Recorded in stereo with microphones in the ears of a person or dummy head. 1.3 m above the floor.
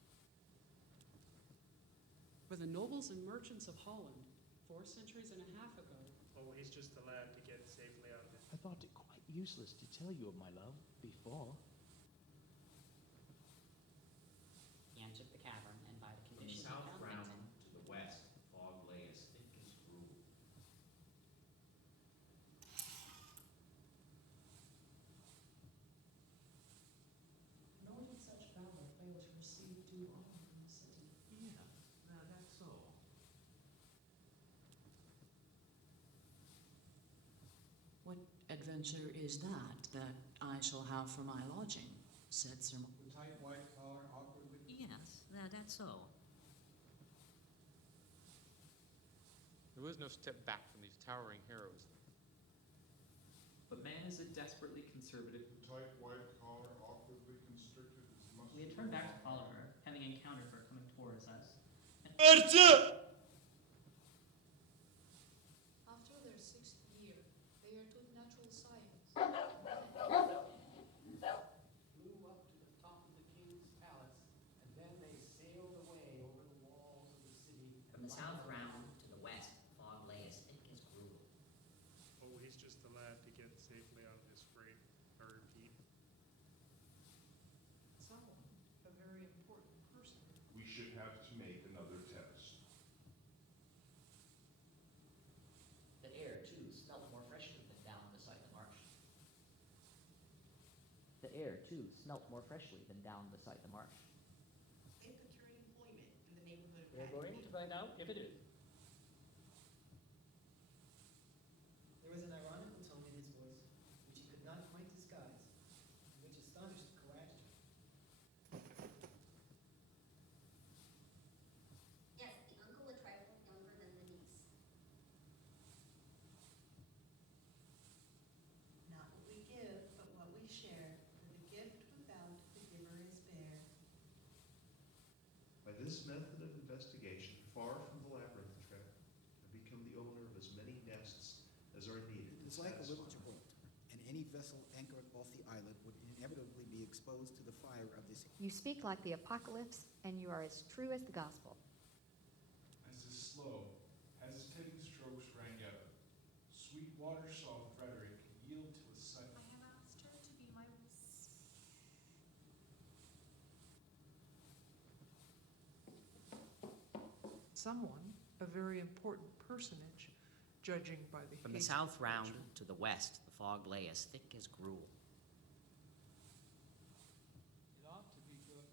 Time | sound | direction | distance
2.5 | a woman speaking | 60° right (ahead or behind) | 0.6 m
6.3 | a man speaking | 85° right | 2.5 m
8.5 | a man speaking | 25° left (ahead or behind) | 0.5 m
14.9 | a man speaking | 30° right (ahead or behind) | 2 m
16.4 | a man speaking | 55° left (ahead or behind) | 4.5 m
22.6 | a camera shutter | 50° right (ahead or behind) | 2 m
27.8 | a woman speaking | 55° right (ahead or behind) | 7 m
31.3 | a man speaking | 65° right (ahead or behind) | 1.8 m
38.0 | a woman speaking | 60° right (ahead or behind) | 1.4 m
43.0 | a man speaking | 35° right (ahead or behind) | 5.5 m
44.7 | a man speaking | 80° left | 1.0 m
49.8 | a man speaking | 20° right (ahead or behind) | 0.8 m
53.7 | a man speaking | 80° left | 1.9 m
55.5 | a man speaking | 10° right (ahead or behind) | 5.5 m
58.5 | a man speaking | 65° left (ahead or behind) | 1.8 m
62.2 | a scream | 30° right (ahead or behind) | 0.7 m
65.9 | a woman speaking | 85° right | 4 m
69.2 | a dog barking | 30° left (ahead or behind) | 0.7 m
71.6 | a man speaking | 25° right (ahead or behind) | 5 m
77.9 | a man speaking | 65° left (ahead or behind) | 5 m
82.2 | a man speaking | 80° right | 1.3 m
88.0 | a woman speaking | 55° right (ahead or behind) | 3.5 m
90.5 | a man speaking | 25° right (ahead or behind) | 4 m
96.0 | a man speaking | 30° right (ahead or behind) | 5 m
101.2 | a man speaking | 15° left (ahead or behind) | 0.8 m
105.0 | a woman speaking | 65° right (ahead or behind) | 4 m
106.9 | a man speaking | 25° left (ahead or behind) | 1.5 m
112.0 | a man speaking | 55° right (ahead or behind) | 6 m
118.5 | crumpling | 50° right (ahead or behind) | 0.7 m
122.2 | a woman speaking | 65° right (ahead or behind) | 9 m
128.8 | a woman speaking | 85° right | 7 m
135.7 | a man speaking | 50° left (ahead or behind) | 2 m
142.3 | a man speaking | 60° left (ahead or behind) | 0.9 m
148.4 | a woman speaking | 20° right (ahead or behind) | 0.7 m
152.8 | a man speaking | 60° right (ahead or behind) | 8 m
159.3 | a woman speaking | 85° left | 3.5 m
160.9 | whispering | 60° right (ahead or behind) | 1.8 m
165.9 | running footsteps | 35° left (ahead or behind) | 1.5 m
167.6 | a woman speaking | 55° right (ahead or behind) | 1.0 m
171.4 | a man speaking | 80° right | 0.8 m
177.7 | a woman speaking | 25° right (ahead or behind) | 1.8 m